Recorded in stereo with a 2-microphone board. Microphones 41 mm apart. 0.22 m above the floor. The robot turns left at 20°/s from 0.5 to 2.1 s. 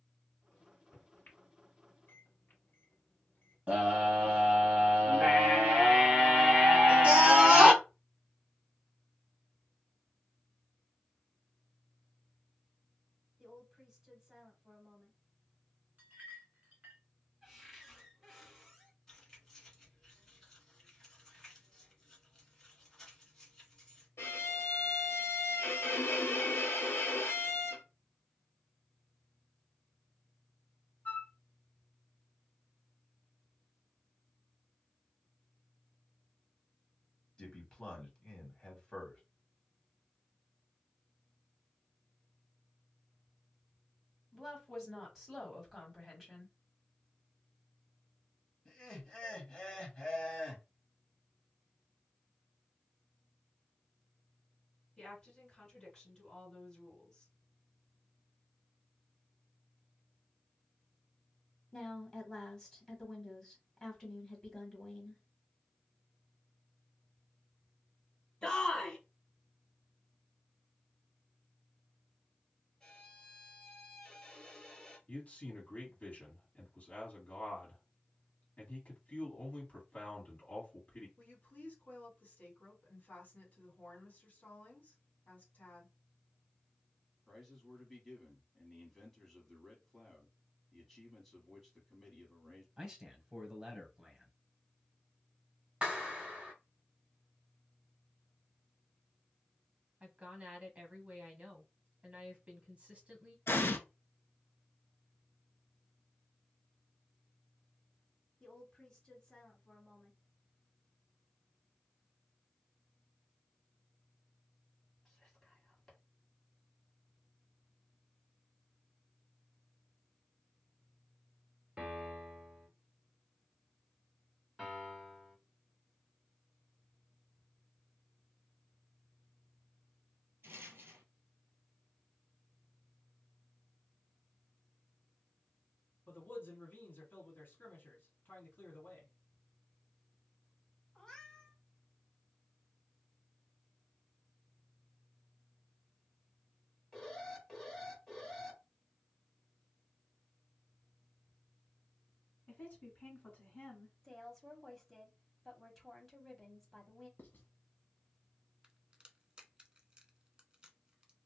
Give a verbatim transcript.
Uh, The old priest stood silent for a moment. To be plunged in head first. Bluff was not slow of comprehension. He acted in contradiction to all those rules. Now, at last, at the windows, afternoon had begun to wane. Die! He had seen a great vision, and was as a god, and he could feel only profound and awful pity. Will you please coil up the stake rope and fasten it to the horn, Mister Stallings? Asked Tad. Prizes were to be given, and the inventors of the Red Cloud, the achievements of which the committee have arranged. I stand for the latter plan. I've gone at it every way I know, and I have been consistently... The old priest stood silent for a moment. What's this guy up? But the woods and ravines are filled with their skirmishers, trying to clear the way. If it be painful to him... Sails were hoisted, but were torn to ribbons by the wind.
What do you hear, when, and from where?
0.5 s a microwave: 40° left (ahead or behind), 1.6 m; by 3.6 s 55° left (ahead or behind), 1.6 m
3.7 s a scream: 35° right (ahead or behind), 1.2 m
13.4 s a woman speaking: 15° right (ahead or behind), 1.1 m
16.0 s a clink: 45° right (ahead or behind), 1.4 m
17.4 s a cupboard door: 10° right (ahead or behind), 1.3 m
19.1 s keys jangling: 10° left (ahead or behind), 1.9 m
24.2 s a violin: 80° left, 1.3 m
31.1 s a flute: 45° left (ahead or behind), 0.7 m
37.4 s a man speaking: 20° left (ahead or behind), 1.3 m
44.3 s a woman speaking: centre (ahead or behind), 1.6 m
48.6 s laughter: 20° left (ahead or behind), 1.4 m
55.0 s a woman speaking: 10° left (ahead or behind), 1.9 m
61.7 s a woman speaking: 15° left (ahead or behind), 1.3 m
68.4 s a shout: 20° left (ahead or behind), 1.8 m
72.8 s a violin: 15° left (ahead or behind), 1.7 m
75.1 s a man speaking: 35° left (ahead or behind), 1.4 m
81.2 s a woman speaking: 40° left (ahead or behind), 1.6 m
87.3 s a man speaking: 5° left (ahead or behind), 1.4 m
92.8 s a man speaking: 15° right (ahead or behind), 0.9 m
95.8 s a clap: 25° right (ahead or behind), 1.3 m
100.0 s a woman speaking: 30° right (ahead or behind), 1.2 m
103.5 s an explosion: 70° left (ahead or behind), 0.6 m
108.4 s a woman speaking: 20° left (ahead or behind), 1.9 m
115.0 s whispering: 5° left (ahead or behind), 1.7 m
121.8 s a piano: 30° right (ahead or behind), 1.1 m
124.6 s a piano: 10° right (ahead or behind), 1.6 m
130.4 s a rattle: 75° right (ahead or behind), 0.7 m
136.1 s a man speaking: 50° left (ahead or behind), 1.7 m
140.9 s a cat meowing: 20° left (ahead or behind), 1.7 m
146.9 s an alarm: 10° left (ahead or behind), 1.8 m
152.5 s a woman speaking: 35° left (ahead or behind), 1.6 m
154.0 s a woman speaking: 5° left (ahead or behind), 1.0 m
157.2 s writing: 55° left (ahead or behind), 0.6 m
158.6 s a crack: 25° right (ahead or behind), 0.6 m